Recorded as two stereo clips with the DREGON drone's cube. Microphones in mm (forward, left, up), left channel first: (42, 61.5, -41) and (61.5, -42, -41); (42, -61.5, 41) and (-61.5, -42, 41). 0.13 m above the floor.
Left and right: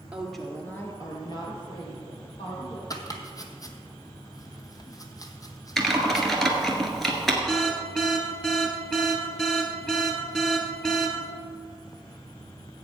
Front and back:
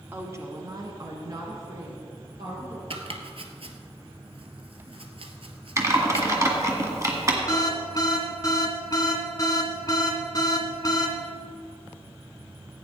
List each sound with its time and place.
0.1 s a woman speaking: 145° right, 1.4 m; by 2.8 s 120° left, 3.5 m
2.9 s chopping: 150° left, 1.1 m
5.8 s typing on a keyboard: 170° right, 1.8 m
7.5 s an alarm: 25° left, 1.8 m